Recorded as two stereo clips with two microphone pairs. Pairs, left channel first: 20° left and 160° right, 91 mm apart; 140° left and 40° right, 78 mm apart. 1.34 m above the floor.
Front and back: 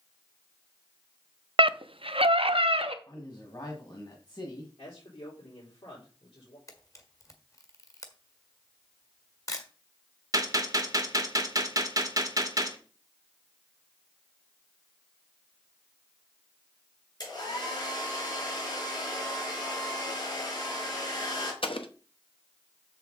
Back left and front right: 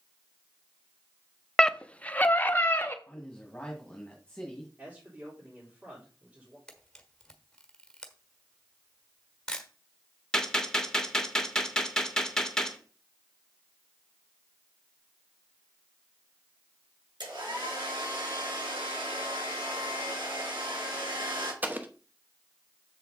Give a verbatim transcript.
On his arrival in that city, as for the opening in front, which is one...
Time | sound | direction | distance
1.6 | a scream | 135° right | 0.5 m
3.1 | a man speaking | 60° left | 1.7 m
4.8 | a man speaking | 25° left | 4 m
6.7 | a camera shutter | 60° left | 1.4 m
10.3 | a gunshot | 140° right | 1.2 m
17.2 | a hair dryer | 20° right | 4 m
21.6 | an explosion | 25° left | 0.9 m